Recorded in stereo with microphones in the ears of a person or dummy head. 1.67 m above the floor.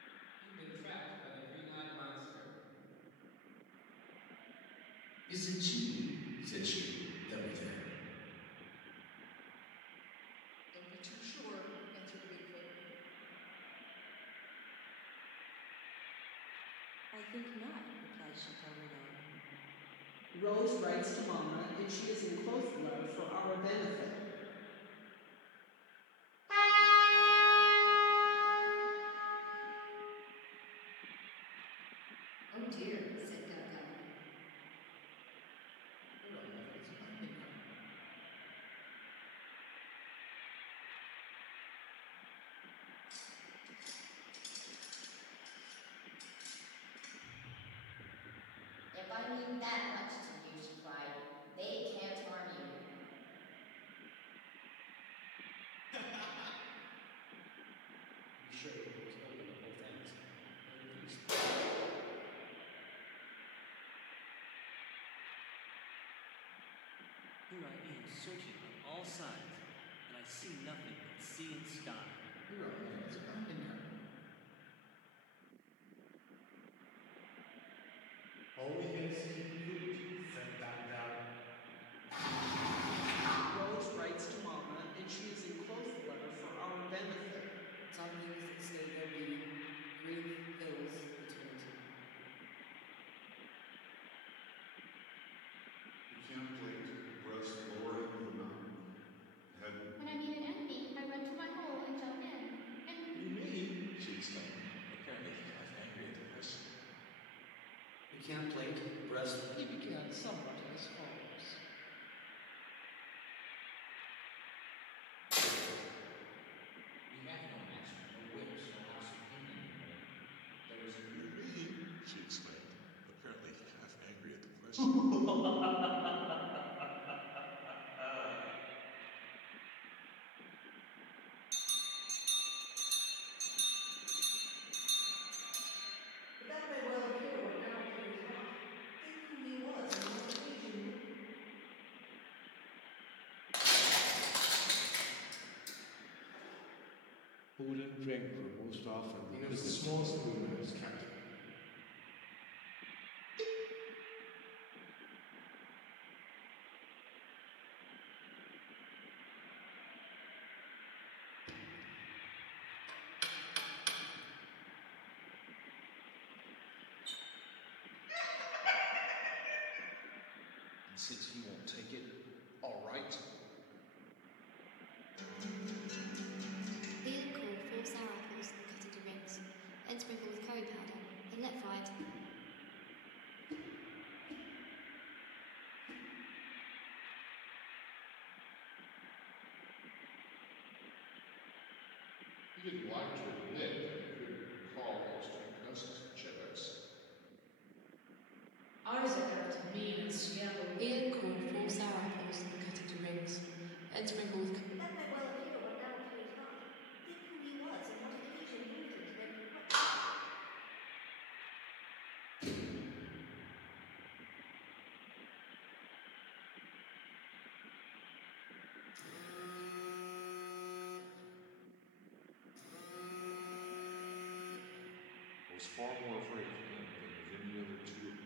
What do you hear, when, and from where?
0.4 s a man speaking: 70° left (ahead or behind), 2.5 m; by 2.6 s 5° left (ahead or behind), 3 m
5.3 s a man speaking: 60° left (ahead or behind), 2.5 m
10.7 s a woman speaking: 40° left (ahead or behind), 1.3 m
17.1 s a woman speaking: 10° right (ahead or behind), 0.8 m
20.3 s a woman speaking: 70° left (ahead or behind), 0.6 m
26.5 s a trumpet: centre (ahead or behind), 1.6 m
32.5 s a woman speaking: 60° left (ahead or behind), 2.5 m
36.2 s a man speaking: 60° left (ahead or behind), 1.0 m
43.1 s tapping: 45° left (ahead or behind), 1.7 m
47.2 s an explosion: 45° left (ahead or behind), 1.9 m
48.9 s a woman speaking: 15° right (ahead or behind), 2.5 m
55.9 s laughter: 90° left, 2 m
58.4 s a man speaking: 50° right (ahead or behind), 0.9 m
61.3 s a clap: 80° left, 2 m
67.5 s a man speaking: 5° left (ahead or behind), 0.7 m
72.5 s a man speaking: 85° left, 1.9 m
78.6 s a man speaking: 15° left (ahead or behind), 1.1 m
82.1 s boiling: 60° left (ahead or behind), 2 m
83.5 s a woman speaking: centre (ahead or behind), 1.1 m
87.9 s a man speaking: 70° left (ahead or behind), 1.1 m
96.1 s a man speaking: 10° right (ahead or behind), 1.6 m
100.0 s a woman speaking: 10° left (ahead or behind), 1.5 m
103.1 s a man speaking: 25° left (ahead or behind), 1.1 m
108.1 s a man speaking: 75° left (ahead or behind), 1.7 m
109.5 s a woman speaking: 50° left (ahead or behind), 0.7 m
115.3 s a gunshot: 30° left (ahead or behind), 1.8 m
117.1 s a man speaking: 40° left (ahead or behind), 1.7 m
121.1 s a man speaking: 80° right, 0.6 m
124.8 s laughter: 5° left (ahead or behind), 1.6 m
131.5 s a bell: 30° right (ahead or behind), 0.7 m
136.4 s a woman speaking: 15° right (ahead or behind), 1.8 m
139.9 s crumpling: 80° left, 0.5 m
143.5 s tearing paper: 25° left (ahead or behind), 0.8 m
145.3 s a drawer: 60° left (ahead or behind), 1.7 m
147.6 s a man speaking: 40° left (ahead or behind), 0.6 m
149.3 s a man speaking: 50° left (ahead or behind), 0.8 m
153.4 s a cowbell: 30° right (ahead or behind), 0.6 m
161.5 s knocking: 65° right (ahead or behind), 0.7 m
168.1 s laughter: 35° left (ahead or behind), 1.4 m
170.9 s a man speaking: 15° left (ahead or behind), 0.8 m
175.2 s a guitar: 50° left (ahead or behind), 1.3 m
177.0 s a woman speaking: 80° right, 0.6 m
182.0 s a whoosh: 50° right (ahead or behind), 0.9 m
192.6 s a man speaking: 35° left (ahead or behind), 1.2 m
198.8 s a woman speaking: 30° right (ahead or behind), 1.3 m
200.8 s a woman speaking: 65° right (ahead or behind), 0.8 m
204.7 s a woman speaking: 75° left (ahead or behind), 0.8 m
209.7 s a clap: 45° right (ahead or behind), 1.7 m
212.4 s a thud: 25° left (ahead or behind), 1.8 m
218.9 s a phone buzzing: 60° left (ahead or behind), 0.5 m
225.5 s a man speaking: 25° right (ahead or behind), 0.6 m